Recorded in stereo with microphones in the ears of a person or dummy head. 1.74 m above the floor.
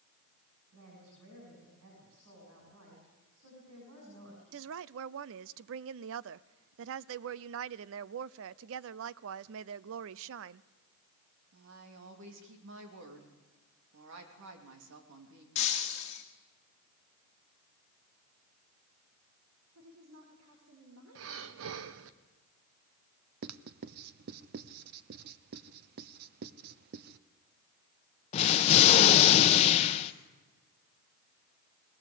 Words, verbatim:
Land was rarely, if ever, sold outright, so that there was no... "'Tis right where one is to bring in the other, that as they were united in their warfare, together likewise may their glory shine." "I always keep my word, for I pride myself on being..." "But it is not custom in my..."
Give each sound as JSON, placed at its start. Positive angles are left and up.
{"t": 0.7, "sound": "a woman speaking", "side_deg": -85, "distance_m": 8.5}
{"t": 4.5, "sound": "a woman speaking", "side_deg": -75, "distance_m": 0.6}
{"t": 11.5, "sound": "a woman speaking", "side_deg": -70, "distance_m": 3.5}
{"t": 15.6, "sound": "breaking glass", "side_deg": 40, "distance_m": 2.0}
{"t": 19.8, "sound": "a woman speaking", "side_deg": -80, "distance_m": 4.5}
{"t": 21.1, "sound": "breathing", "side_deg": -75, "distance_m": 1.0}
{"t": 23.4, "sound": "writing", "side_deg": -55, "distance_m": 0.8}
{"t": 28.3, "sound": "an explosion", "side_deg": 35, "distance_m": 1.0}